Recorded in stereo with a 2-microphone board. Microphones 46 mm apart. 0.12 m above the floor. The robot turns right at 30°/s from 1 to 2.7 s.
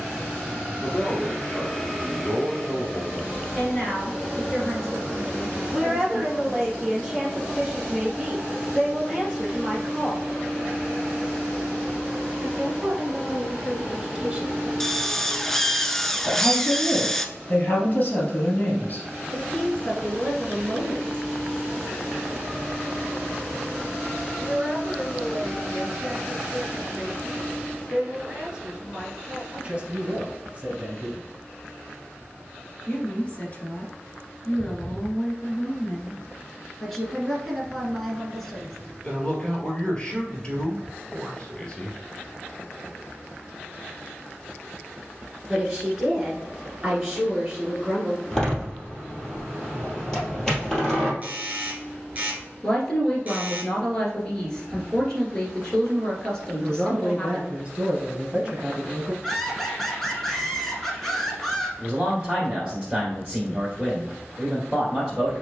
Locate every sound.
0.8 s a man speaking: 125° left, 2 m; by 3.5 s straight behind, 2 m
3.6 s a woman speaking: 20° left (ahead or behind), 1.8 m
5.7 s a woman speaking: 10° left (ahead or behind), 2 m
12.4 s a woman speaking: 15° right (ahead or behind), 1.6 m
14.8 s a drill: 10° left (ahead or behind), 0.5 m
16.2 s a woman speaking: 35° left (ahead or behind), 2.5 m
19.3 s a woman speaking: 30° left (ahead or behind), 1.4 m
24.4 s a woman speaking: 10° right (ahead or behind), 2 m
29.5 s a man speaking: 20° right (ahead or behind), 1.6 m
32.9 s a woman speaking: 30° left (ahead or behind), 1.5 m
36.8 s a woman speaking: 5° left (ahead or behind), 1.4 m
39.0 s a man speaking: 20° left (ahead or behind), 1.9 m
45.5 s a woman speaking: 5° right (ahead or behind), 1.6 m
48.3 s a door slam: 10° left (ahead or behind), 2.5 m
51.2 s a doorbell: 30° right (ahead or behind), 2 m
52.6 s a woman speaking: 15° left (ahead or behind), 2.0 m
56.6 s a man speaking: 25° right (ahead or behind), 1.9 m
59.2 s laughter: 5° left (ahead or behind), 1.2 m
61.8 s a man speaking: 10° right (ahead or behind), 2.5 m